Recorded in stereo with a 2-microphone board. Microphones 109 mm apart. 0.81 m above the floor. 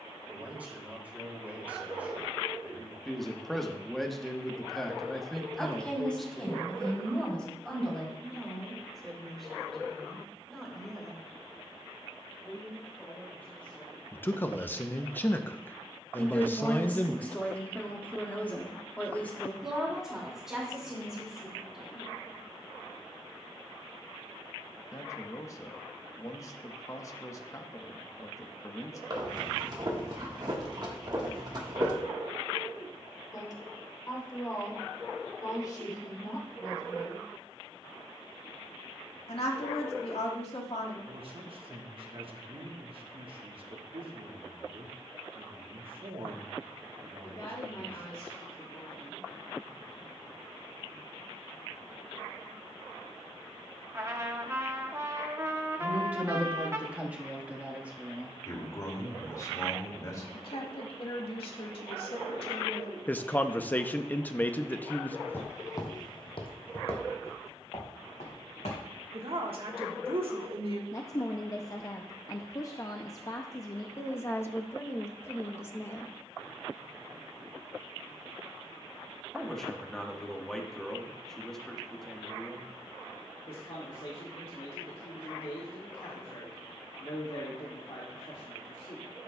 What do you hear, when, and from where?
0.3 s a man speaking: 15° right (ahead or behind), 3.5 m
3.0 s a man speaking: centre (ahead or behind), 1.1 m
5.6 s a woman speaking: 10° left (ahead or behind), 3.5 m
8.2 s a woman speaking: 5° left (ahead or behind), 3.5 m
12.4 s a woman speaking: 15° left (ahead or behind), 3 m
14.1 s a man speaking: 20° left (ahead or behind), 0.6 m
16.2 s a woman speaking: 15° left (ahead or behind), 1.9 m
19.6 s a woman speaking: 5° right (ahead or behind), 2 m
24.9 s a man speaking: 30° left (ahead or behind), 0.9 m
29.1 s breathing: 40° right (ahead or behind), 1.4 m
33.3 s a woman speaking: 40° left (ahead or behind), 3 m
39.3 s a woman speaking: 65° left (ahead or behind), 1.8 m
41.1 s a man speaking: 55° right (ahead or behind), 1.3 m
47.2 s a woman speaking: 50° left (ahead or behind), 2.0 m
53.9 s a trumpet: 25° right (ahead or behind), 1.0 m
55.8 s a woman speaking: 15° right (ahead or behind), 1.4 m
58.5 s a man speaking: 30° left (ahead or behind), 2.5 m
60.3 s a woman speaking: 55° left (ahead or behind), 1.7 m
63.1 s a man speaking: 15° left (ahead or behind), 0.5 m
65.3 s footsteps: 15° left (ahead or behind), 1.8 m; by 68.8 s 75° left (ahead or behind), 4 m
69.1 s a woman speaking: 60° right (ahead or behind), 1.4 m
70.9 s a woman speaking: 30° left (ahead or behind), 0.5 m
74.0 s a woman speaking: 25° left (ahead or behind), 0.8 m
79.3 s a man speaking: 5° left (ahead or behind), 1.2 m
83.5 s a man speaking: 50° left (ahead or behind), 1.6 m